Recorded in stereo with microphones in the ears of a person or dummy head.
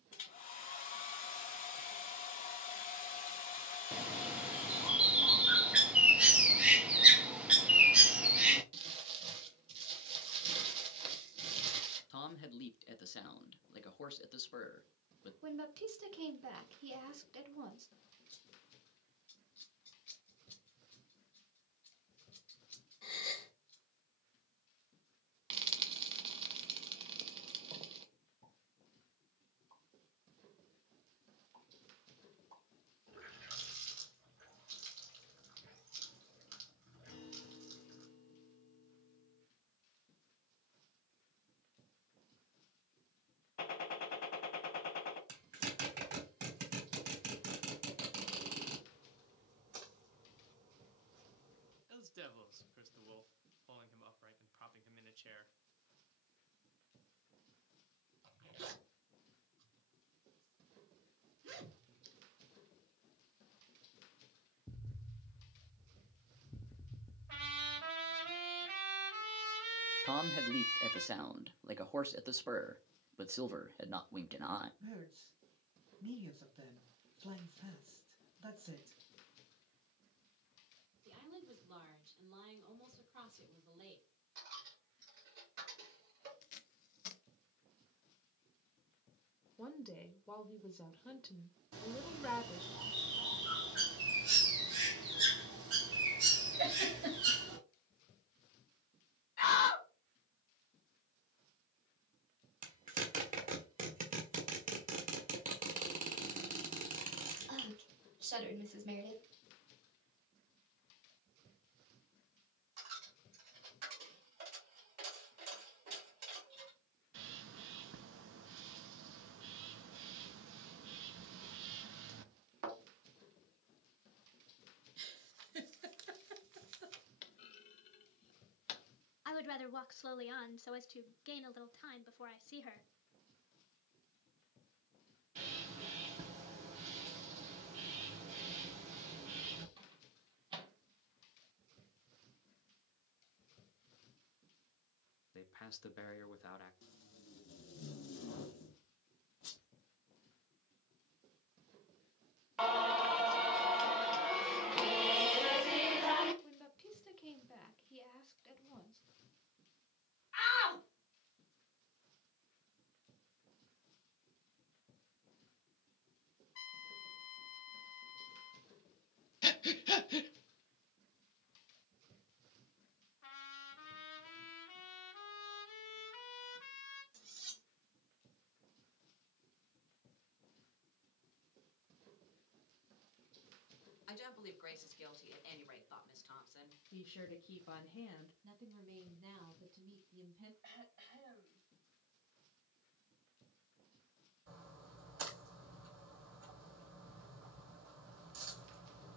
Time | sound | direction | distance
0.1 | a hair dryer | 45° left (ahead or behind) | 0.6 m
3.9 | a bird | 5° right (ahead or behind) | 0.6 m
8.7 | crumpling | 30° right (ahead or behind) | 0.9 m
12.1 | a man speaking | 65° left (ahead or behind) | 0.9 m
15.4 | a woman speaking | 75° right (ahead or behind) | 1.2 m
18.3 | scissors | 10° left (ahead or behind) | 1.0 m
23.0 | a gasp | 30° left (ahead or behind) | 2 m
25.5 | frying | 30° right (ahead or behind) | 0.7 m
28.4 | a pop | 85° right | 2.5 m
33.1 | a running tap | 75° right (ahead or behind) | 3 m
37.0 | a guitar | 75° left (ahead or behind) | 1.1 m
43.6 | a gunshot | 60° left (ahead or behind) | 1.2 m
45.3 | a zipper | 60° right (ahead or behind) | 3 m
48.9 | a splash | 65° right (ahead or behind) | 2.0 m
51.9 | a man speaking | 70° right (ahead or behind) | 0.9 m
58.2 | a zipper | 70° right (ahead or behind) | 0.9 m
64.7 | an explosion | 5° left (ahead or behind) | 0.6 m
67.3 | a trumpet | 60° right (ahead or behind) | 3 m
70.0 | a man speaking | 10° right (ahead or behind) | 0.5 m
74.8 | a man speaking | 30° right (ahead or behind) | 1.2 m
81.0 | a woman speaking | 70° right (ahead or behind) | 3 m
84.3 | a dropped coin | 60° right (ahead or behind) | 3 m
86.4 | tape being pulled | 50° left (ahead or behind) | 0.6 m
89.6 | a woman speaking | 5° left (ahead or behind) | 0.7 m
91.7 | a bird | 80° right | 3 m
96.6 | a giggle | 60° right (ahead or behind) | 2 m
99.4 | a scream | 50° left (ahead or behind) | 0.8 m
102.6 | a zipper | 45° right (ahead or behind) | 1.2 m
107.5 | a woman speaking | 65° right (ahead or behind) | 3 m
112.8 | a dropped coin | 55° right (ahead or behind) | 2.5 m
117.1 | a bird | 70° right (ahead or behind) | 0.5 m
122.6 | a thud | 60° right (ahead or behind) | 1.7 m
125.0 | a giggle | 65° right (ahead or behind) | 0.8 m
127.2 | a clunk | 40° left (ahead or behind) | 0.5 m
129.2 | a woman speaking | 75° left (ahead or behind) | 0.7 m
135.3 | a bird | 40° right (ahead or behind) | 1.0 m
139.8 | a microwave | 25° right (ahead or behind) | 1.1 m
145.3 | a man speaking | 80° left | 0.6 m
146.8 | tape being pulled | 75° left (ahead or behind) | 0.8 m
152.6 | singing | centre (ahead or behind) | 1.1 m
156.4 | a woman speaking | 5° left (ahead or behind) | 1.1 m
160.3 | a shout | 80° left | 2.5 m
166.6 | a trumpet | 70° left (ahead or behind) | 0.5 m
169.4 | breathing | 20° left (ahead or behind) | 0.6 m
173.2 | a trumpet | 75° left (ahead or behind) | 1.4 m
177.1 | cutlery clinking | 60° right (ahead or behind) | 1.3 m
184.1 | a woman speaking | 80° left | 1.6 m
186.9 | a woman speaking | 75° left (ahead or behind) | 0.8 m
188.4 | a woman speaking | 45° right (ahead or behind) | 1.1 m
190.6 | throat clearing | 60° right (ahead or behind) | 3 m
194.5 | a splash | 75° right (ahead or behind) | 3 m